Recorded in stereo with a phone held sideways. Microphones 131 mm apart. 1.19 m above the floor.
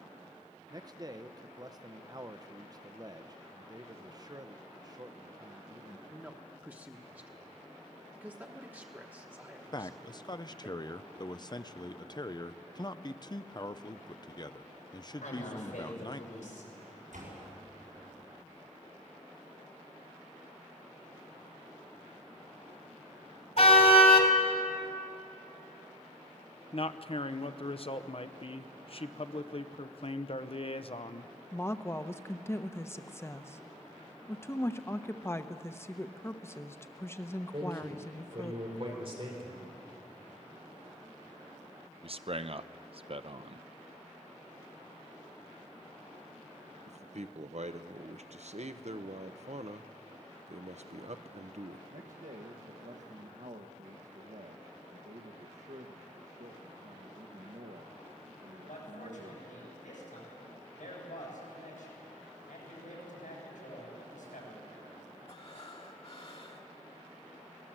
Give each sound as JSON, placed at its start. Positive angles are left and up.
{"t": 0.7, "sound": "a man speaking", "side_deg": -30, "distance_m": 0.8}
{"t": 6.1, "sound": "a man speaking", "side_deg": -15, "distance_m": 1.2}
{"t": 9.7, "sound": "a man speaking", "side_deg": 30, "distance_m": 0.6}
{"t": 15.2, "sound": "a woman speaking", "side_deg": 80, "distance_m": 5.5}
{"t": 17.1, "sound": "a door slam", "side_deg": -90, "distance_m": 7.5}
{"t": 23.6, "sound": "a car horn", "side_deg": 55, "distance_m": 2.5}
{"t": 26.7, "sound": "a man speaking", "side_deg": 45, "distance_m": 0.8}
{"t": 31.5, "sound": "a woman speaking", "side_deg": 20, "distance_m": 0.9}
{"t": 37.5, "sound": "a man speaking", "side_deg": -45, "distance_m": 4.0}
{"t": 42.0, "sound": "a man speaking", "side_deg": -45, "distance_m": 0.6}
{"t": 46.9, "sound": "a man speaking", "side_deg": -60, "distance_m": 0.8}
{"t": 51.9, "sound": "a man speaking", "side_deg": -70, "distance_m": 1.4}
{"t": 58.7, "sound": "a man speaking", "side_deg": 85, "distance_m": 7.5}
{"t": 65.3, "sound": "breathing", "side_deg": 50, "distance_m": 1.9}